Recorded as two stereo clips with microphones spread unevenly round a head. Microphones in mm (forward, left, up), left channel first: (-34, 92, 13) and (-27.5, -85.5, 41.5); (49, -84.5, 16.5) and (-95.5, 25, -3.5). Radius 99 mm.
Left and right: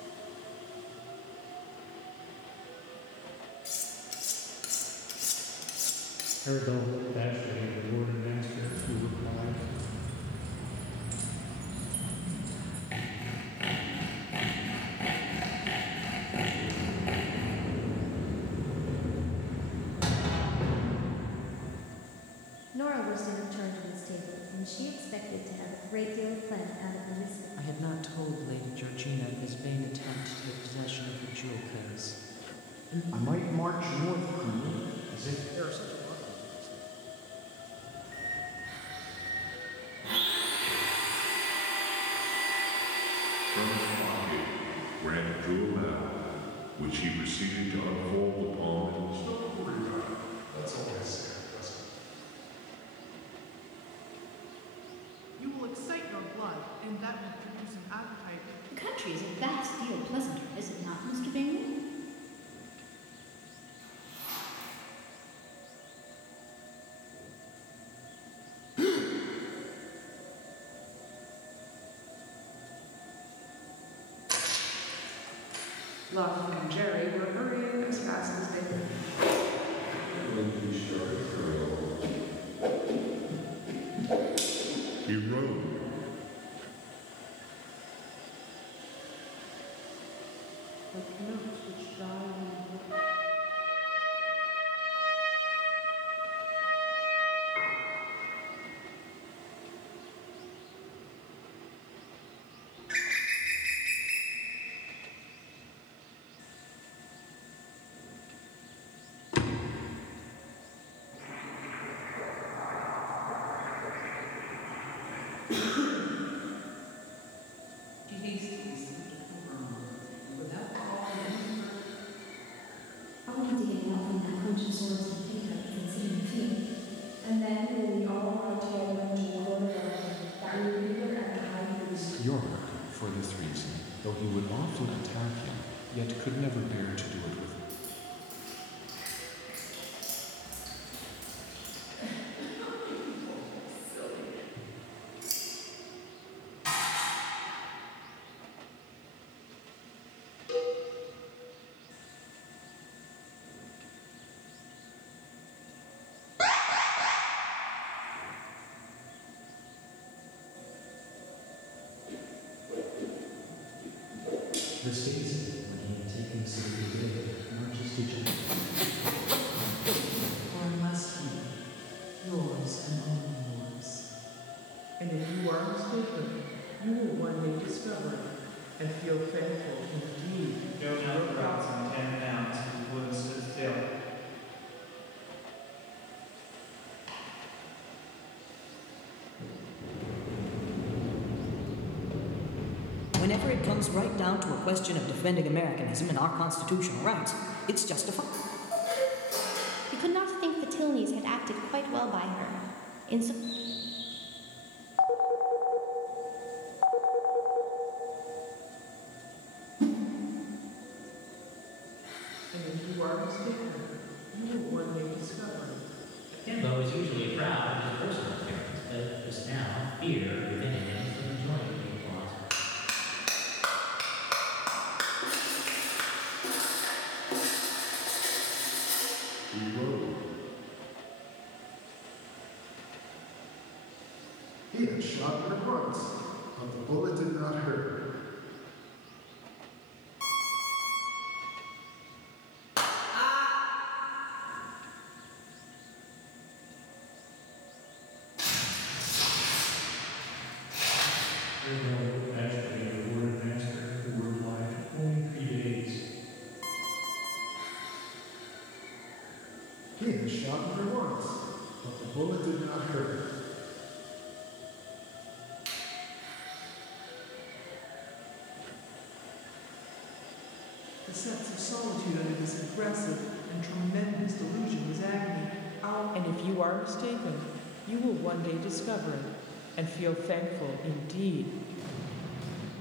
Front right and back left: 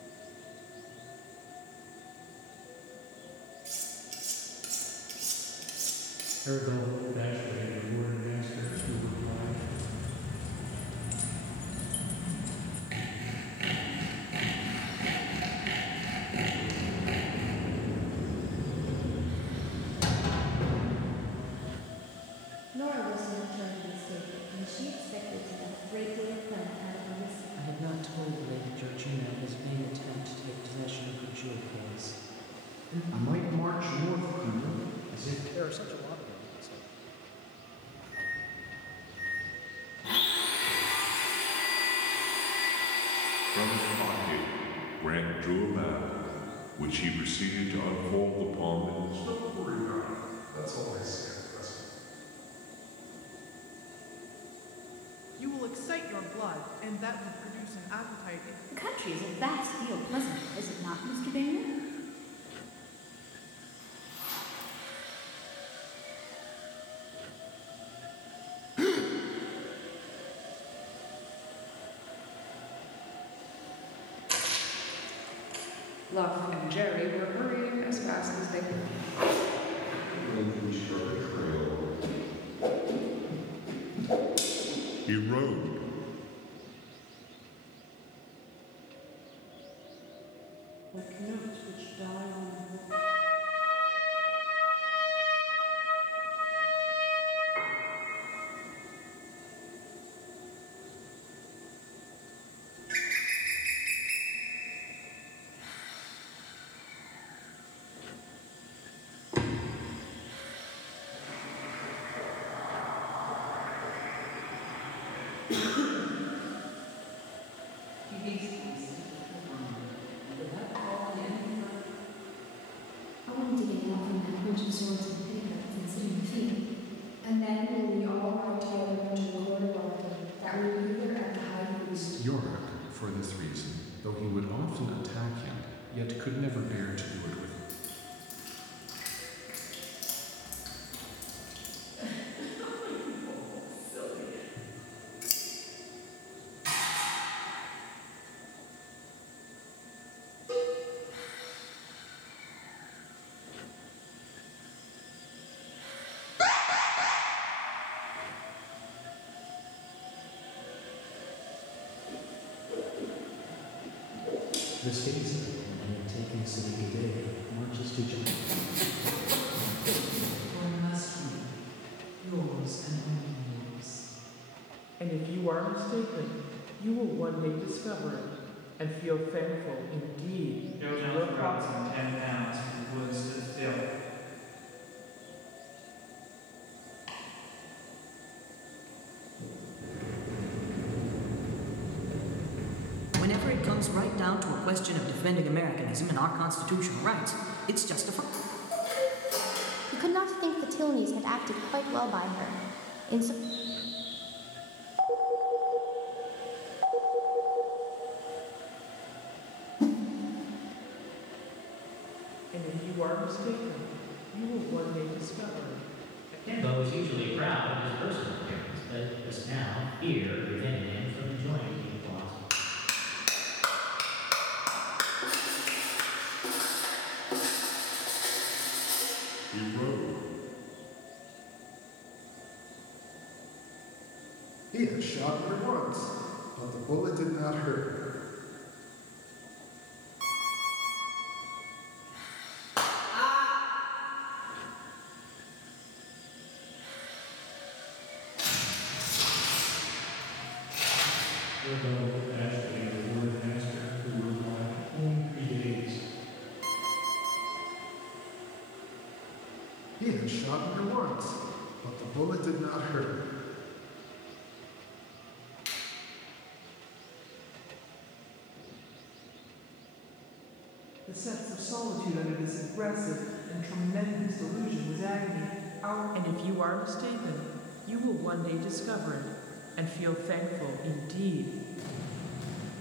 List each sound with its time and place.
3.6 s cutlery clinking: 95° left, 0.7 m
6.5 s a man speaking: 120° left, 0.8 m
8.6 s keys jangling: 70° right, 0.8 m
12.9 s sawing: 175° left, 0.9 m
16.6 s a sliding door: 15° right, 1.5 m
22.7 s a woman speaking: 85° left, 0.5 m
27.6 s a woman speaking: 100° left, 0.7 m
33.1 s a man speaking: 170° right, 0.8 m
35.5 s a man speaking: 70° right, 0.6 m
37.8 s a microwave: 115° left, 2.5 m
40.0 s a blender: 60° right, 1.1 m
43.5 s a man speaking: 55° right, 1.0 m
49.1 s a man speaking: 120° left, 2 m
55.4 s a woman speaking: 65° right, 0.6 m
58.7 s a woman speaking: 135° right, 1.0 m
63.8 s a zipper: 35° right, 2 m
68.8 s a gasp: 35° left, 0.6 m
74.3 s a splash: 155° right, 0.9 m
76.1 s a woman speaking: 80° right, 1.2 m
78.7 s a drawer: 55° left, 1.7 m
80.1 s a man speaking: 45° right, 2 m
82.0 s a whoosh: 15° right, 1.4 m
85.1 s a man speaking: 55° right, 0.5 m
90.9 s a woman speaking: 165° right, 0.8 m
92.9 s a trumpet: 30° right, 1.6 m
97.5 s a piano: 55° left, 1.2 m
102.8 s a bird: 175° right, 0.9 m
109.3 s a door slam: 65° left, 0.6 m
111.1 s boiling: 80° left, 3 m
115.5 s a cough: 15° left, 3 m
118.1 s a woman speaking: 70° left, 1.6 m
120.8 s a snare drum: 65° right, 1.8 m
123.3 s a woman speaking: 10° left, 1.9 m
127.2 s a woman speaking: 15° right, 2.5 m
132.2 s a man speaking: 140° left, 0.7 m
137.7 s dripping: 20° right, 1.9 m
142.0 s a giggle: 45° left, 1.8 m
144.6 s scissors: 15° right, 0.9 m
146.7 s dishes clattering: straight behind, 1.6 m
150.5 s a cowbell: 65° left, 1.7 m
156.4 s an alarm: 5° left, 3 m
162.1 s a whoosh: 45° right, 3 m
164.8 s a man speaking: 75° right, 0.9 m
168.3 s sawing: 175° right, 0.8 m
170.5 s a woman speaking: 165° left, 1.5 m
175.0 s a woman speaking: 120° right, 0.8 m
180.8 s a man speaking: 140° left, 2.5 m
187.1 s chopping: 60° right, 2.5 m
189.8 s a sliding door: 150° left, 0.6 m
193.2 s a man speaking: 150° left, 0.6 m
198.3 s a chime: 15° left, 1.6 m
199.9 s a woman speaking: 145° right, 0.6 m
203.4 s a bird: 110° left, 1.9 m
205.0 s a phone ringing: 90° left, 0.6 m
209.8 s a whoosh: 110° right, 0.9 m
212.5 s a woman speaking: 75° right, 1.0 m
216.5 s a man speaking: 110° left, 2.5 m
222.5 s a clap: straight ahead, 1.2 m
225.2 s writing: 35° left, 1.3 m
229.5 s a man speaking: 30° right, 0.8 m
234.7 s a man speaking: 80° right, 1.3 m
240.2 s an alarm clock: 140° left, 3 m
242.8 s a scream: 45° left, 1.8 m
248.4 s crumpling: 15° left, 3 m
251.6 s a man speaking: 95° left, 2.0 m
256.6 s an alarm clock: 170° left, 1.2 m
260.0 s a man speaking: 25° right, 1.0 m
265.7 s a finger snap: 65° right, 0.8 m
271.1 s a woman speaking: 60° left, 0.8 m
276.1 s a woman speaking: 145° left, 0.6 m
281.8 s an explosion: 5° left, 0.9 m